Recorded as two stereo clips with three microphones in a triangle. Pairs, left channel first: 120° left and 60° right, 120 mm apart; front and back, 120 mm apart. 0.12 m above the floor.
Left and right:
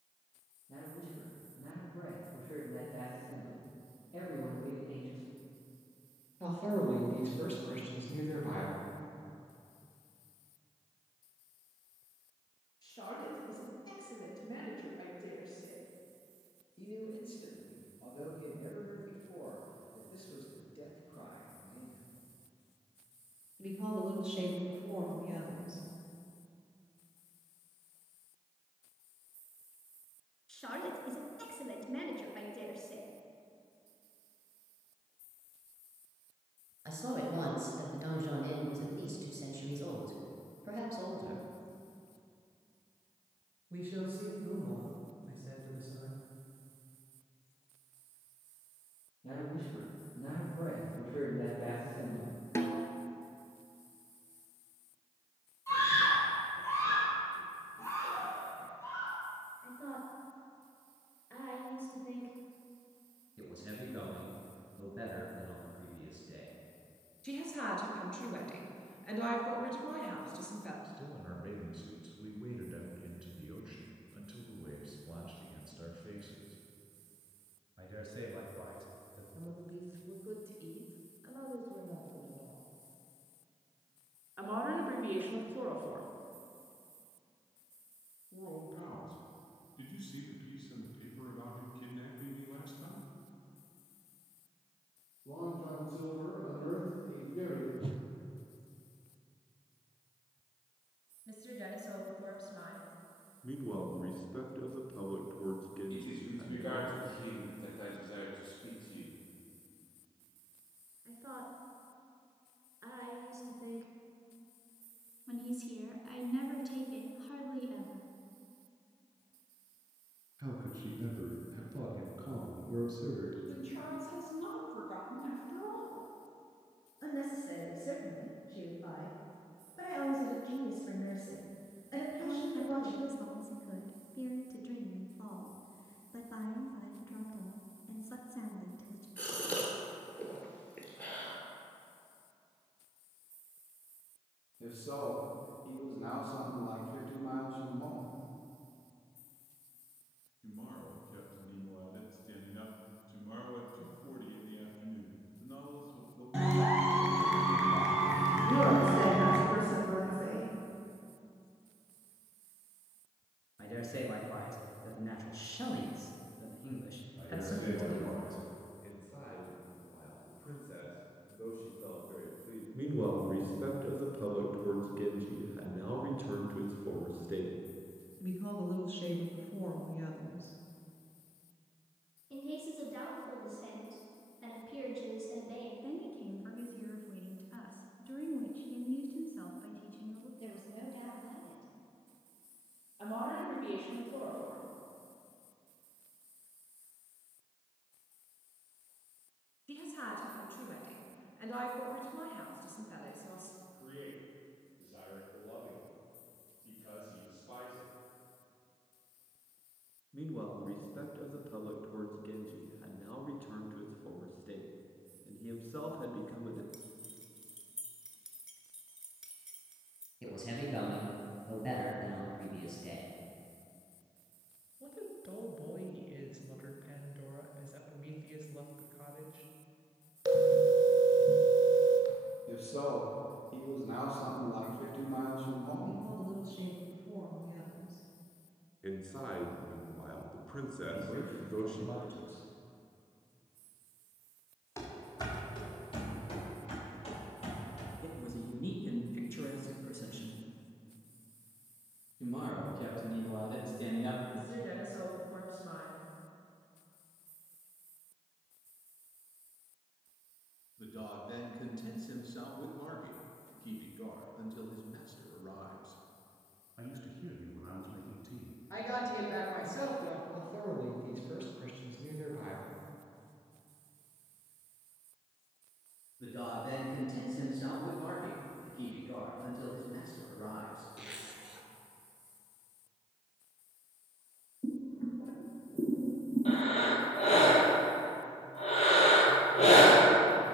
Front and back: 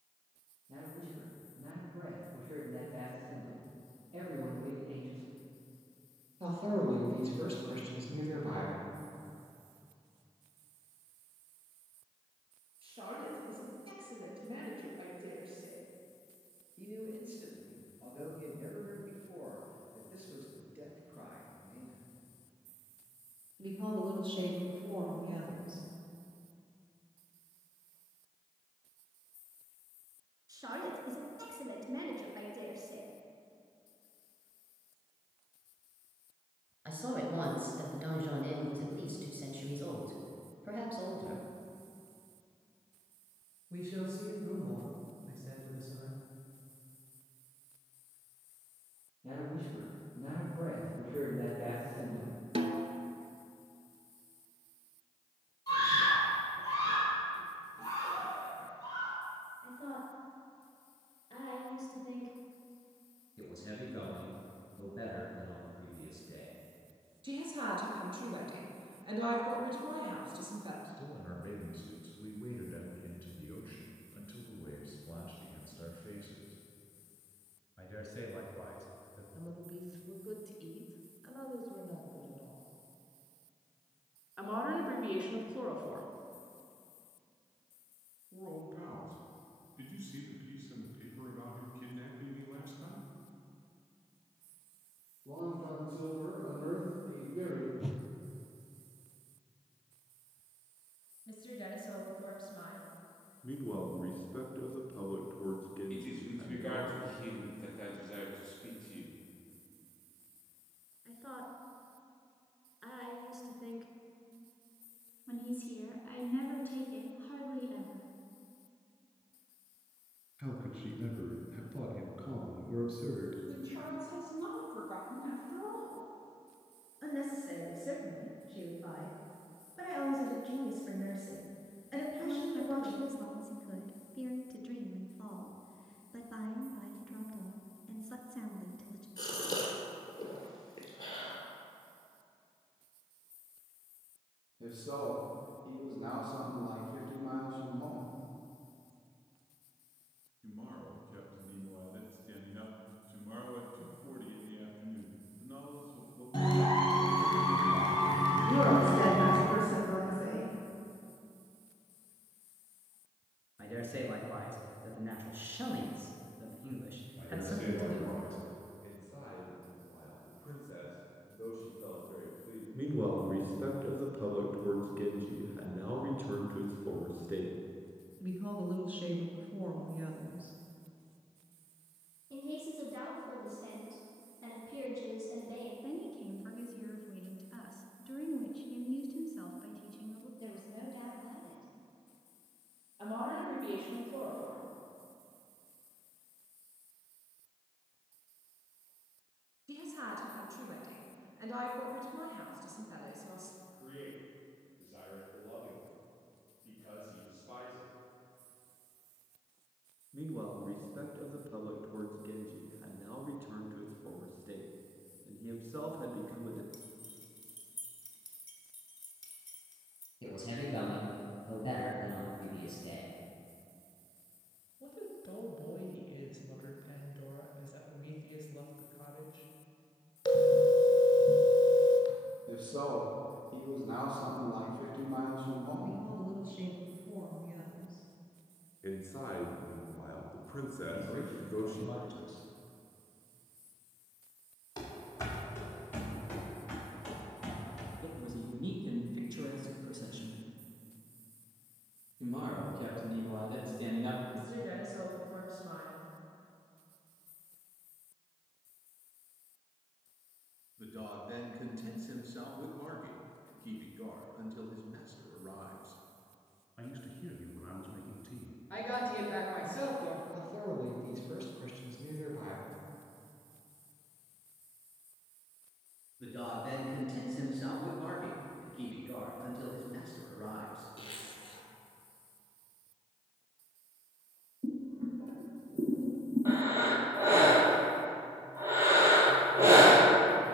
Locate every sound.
0.7 s a man speaking: 155° left, 2.5 m
6.4 s a man speaking: 170° right, 2.5 m
12.8 s a woman speaking: 165° left, 2.5 m
16.8 s a man speaking: 105° left, 2.5 m
23.6 s a woman speaking: 140° right, 2.5 m
30.5 s a woman speaking: 160° right, 1.4 m
36.9 s a woman speaking: 110° right, 1.9 m
43.7 s a man speaking: 125° right, 2.5 m
49.2 s a man speaking: 100° left, 2.5 m
52.5 s a snare drum: straight behind, 0.6 m
55.7 s a scream: 55° left, 3 m
59.6 s a woman speaking: 50° left, 2.5 m
63.4 s a man speaking: straight ahead, 1.5 m
67.2 s a woman speaking: 160° right, 1.7 m
70.8 s a man speaking: 10° left, 1.3 m
77.8 s a man speaking: 70° right, 1.3 m
79.3 s a woman speaking: 90° right, 1.3 m
84.4 s a woman speaking: 115° right, 1.2 m
88.3 s a man speaking: 125° left, 2 m
95.2 s a man speaking: 130° left, 3 m
97.8 s a whoosh: 90° right, 0.5 m
101.3 s a woman speaking: 5° left, 1.4 m
103.4 s a man speaking: 55° left, 1.1 m
105.9 s a man speaking: 85° left, 2 m
111.0 s a woman speaking: 95° right, 1.2 m
115.3 s a woman speaking: 30° left, 1.1 m
120.4 s a man speaking: 105° right, 1.9 m
123.5 s a woman speaking: 125° left, 2.5 m
127.0 s a woman speaking: 90° left, 1.4 m
132.2 s a woman speaking: 80° left, 1.2 m
139.2 s a gasp: 45° left, 1.5 m
144.6 s a man speaking: 140° left, 2.5 m
150.4 s a man speaking: 135° left, 1.6 m
156.3 s a clap: 20° left, 1.7 m
158.4 s a woman speaking: 55° left, 2 m
163.6 s a man speaking: 135° left, 1.4 m
167.2 s a man speaking: 75° left, 3 m
168.8 s a man speaking: 55° left, 2.5 m
172.7 s a man speaking: 120° right, 1.6 m
178.2 s a woman speaking: 140° left, 1.1 m
182.3 s a woman speaking: 150° right, 2.0 m
185.8 s a woman speaking: 85° left, 1.1 m
190.4 s a woman speaking: 145° left, 2 m
193.0 s a woman speaking: 145° left, 3 m
199.7 s a woman speaking: 170° left, 1.5 m
203.6 s a man speaking: 105° left, 3 m
210.1 s a man speaking: 165° left, 1.1 m
216.7 s keys jangling: 25° left, 1.1 m
220.2 s a man speaking: 35° left, 2 m
224.8 s a woman speaking: 20° left, 1.3 m
230.2 s a phone ringing: 25° right, 0.8 m
232.5 s a man speaking: 135° left, 2.5 m
235.8 s a woman speaking: 110° right, 2 m
238.8 s a man speaking: 45° left, 1.2 m
240.8 s a man speaking: 50° left, 2 m
244.8 s running footsteps: 55° left, 2 m; by 247.9 s 90° left, 5.5 m
248.0 s a man speaking: 175° left, 1.6 m
252.2 s a man speaking: 160° left, 2.5 m
254.3 s a woman speaking: 170° left, 1.6 m
260.8 s a man speaking: 135° left, 1.3 m
266.8 s a man speaking: 75° right, 1.5 m
268.7 s a woman speaking: 65° left, 2.0 m
270.3 s a man speaking: 130° right, 2 m
276.2 s a man speaking: 85° left, 1.9 m
281.0 s a zipper: 20° left, 0.9 m
284.6 s boiling: 170° left, 1.2 m
286.4 s breathing: 115° left, 1.3 m